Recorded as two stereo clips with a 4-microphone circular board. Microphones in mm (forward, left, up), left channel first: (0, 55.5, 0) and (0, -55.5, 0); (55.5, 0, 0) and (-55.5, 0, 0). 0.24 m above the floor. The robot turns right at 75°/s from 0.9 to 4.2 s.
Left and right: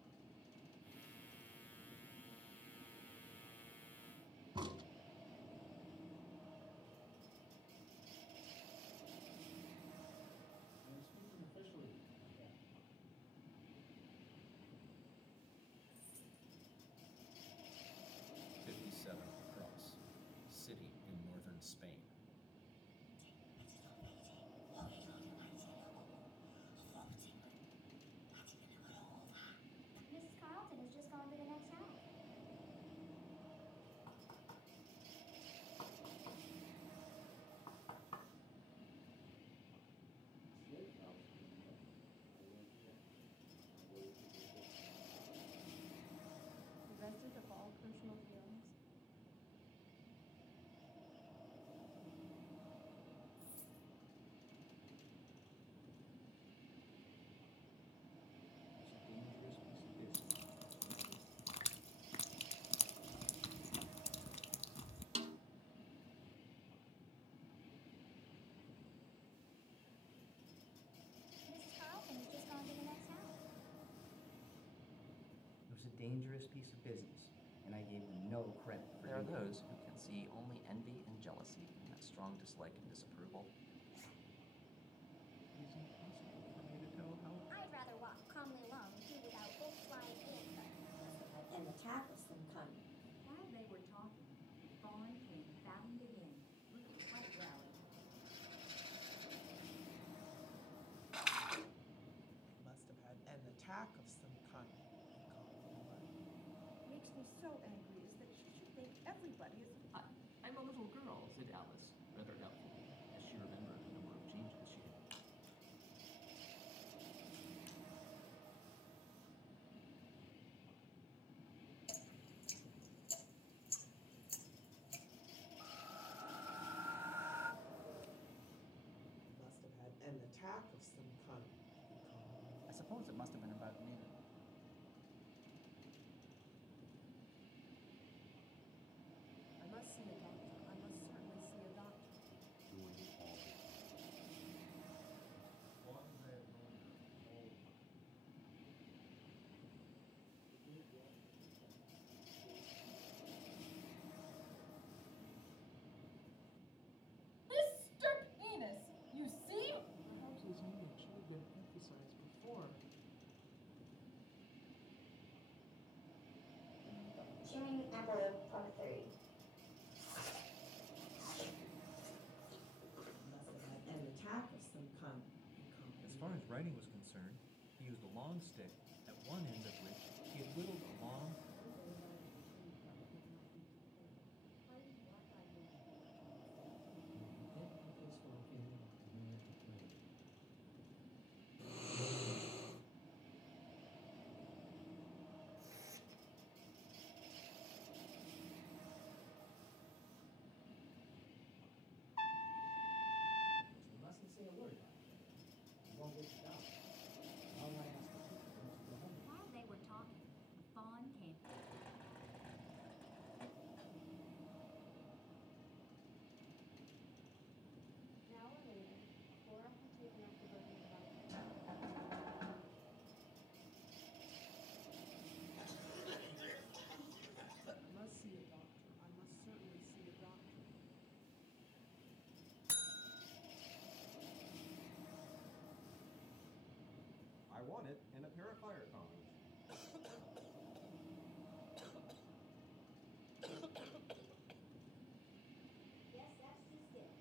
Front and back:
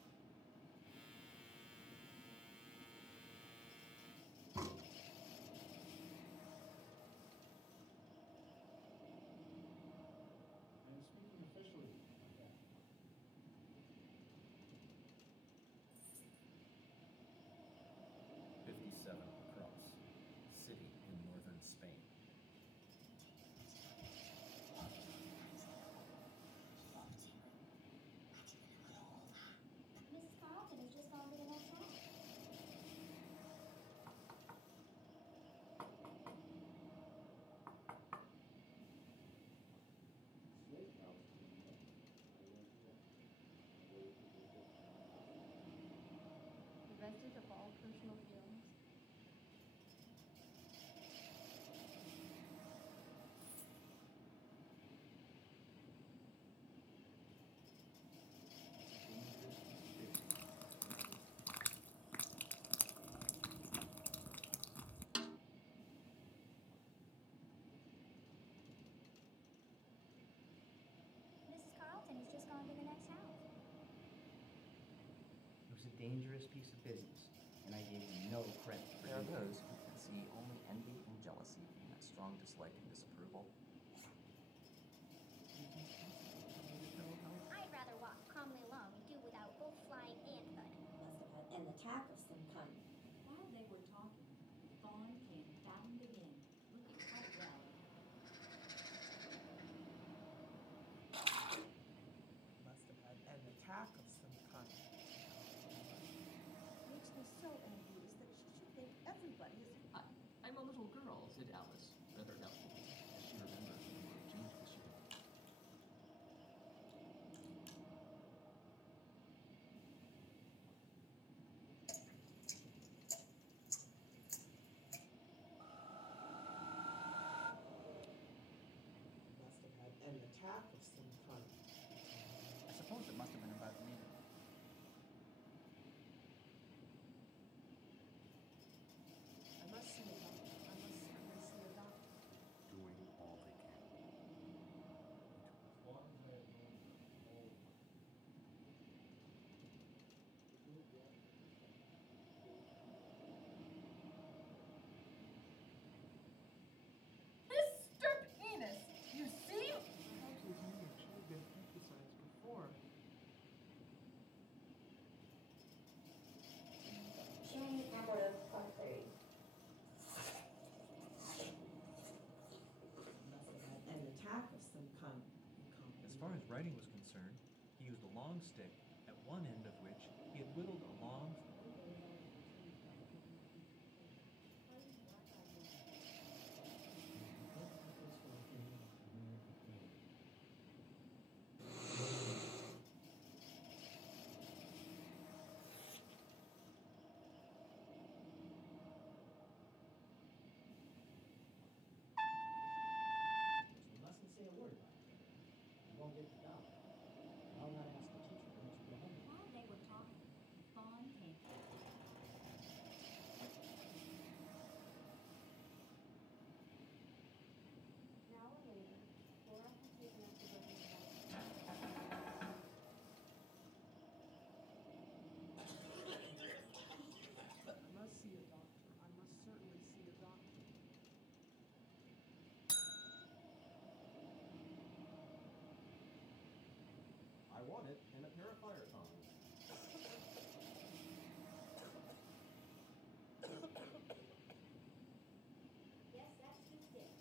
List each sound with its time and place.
4.5 s a crack: 125° right, 1.0 m
10.8 s a man speaking: 135° left, 5.5 m
15.9 s keys jangling: 135° left, 6.5 m
18.7 s a man speaking: 5° right, 1.4 m
23.2 s whispering: 130° left, 5 m
30.1 s a woman speaking: 170° right, 2 m
34.1 s knocking: 110° left, 1.8 m
40.5 s a man speaking: 145° left, 7 m
46.9 s a woman speaking: 120° right, 1.4 m
53.4 s keys jangling: 150° left, 6 m
58.8 s a man speaking: 115° left, 4.5 m
60.1 s dripping: 75° left, 0.6 m
65.2 s a snare drum: 100° right, 1.1 m
71.5 s a woman speaking: 140° right, 1.0 m
75.7 s a man speaking: 125° left, 1.0 m
79.1 s a man speaking: 165° left, 1.1 m
83.9 s a zipper: 150° left, 5.5 m
85.5 s a man speaking: 160° left, 1.0 m
87.5 s a woman speaking: 120° left, 1.3 m
90.9 s a woman speaking: 140° left, 5.5 m
93.2 s a woman speaking: 150° left, 3 m
96.8 s a bird: 50° right, 0.8 m
101.1 s a splash: 175° right, 1.5 m
102.5 s a woman speaking: 175° left, 1.2 m
106.9 s a woman speaking: 20° right, 1.8 m
109.9 s a man speaking: 25° right, 2.5 m
115.1 s a crack: 165° left, 4.5 m
121.9 s dripping: 60° left, 2.0 m
125.6 s a whoosh: 160° right, 0.7 m
129.2 s a woman speaking: 150° left, 5 m
132.7 s a man speaking: 105° right, 1.0 m
139.6 s a woman speaking: 150° left, 1.0 m
142.3 s a man speaking: 65° left, 1.9 m
145.6 s a man speaking: straight behind, 2.5 m
150.5 s a man speaking: 130° left, 3 m
157.5 s a shout: 85° right, 1.2 m
160.1 s a woman speaking: 110° left, 2 m
166.8 s chewing: 145° left, 9.5 m
173.1 s a woman speaking: 135° left, 4 m
176.0 s a man speaking: 55° right, 1.0 m
181.5 s a woman speaking: 145° left, 9.5 m
187.1 s a man speaking: 125° left, 5.5 m
191.6 s snoring: 120° left, 4 m
195.6 s tearing paper: 30° right, 0.8 m
202.2 s a trumpet: 90° left, 0.8 m
203.7 s a man speaking: 150° left, 7 m
209.3 s a woman speaking: straight behind, 2.5 m
211.4 s a rattle: 160° left, 4 m
218.2 s a woman speaking: 145° left, 9.5 m
221.3 s knocking: 75° right, 1.5 m
225.6 s a cough: 145° left, 6.5 m
227.8 s a woman speaking: 120° right, 1.2 m
232.7 s a buzzer: 25° right, 1.1 m
237.5 s a man speaking: 10° right, 1.2 m
239.7 s a cough: 10° right, 1.2 m
246.1 s a woman speaking: 110° left, 5.5 m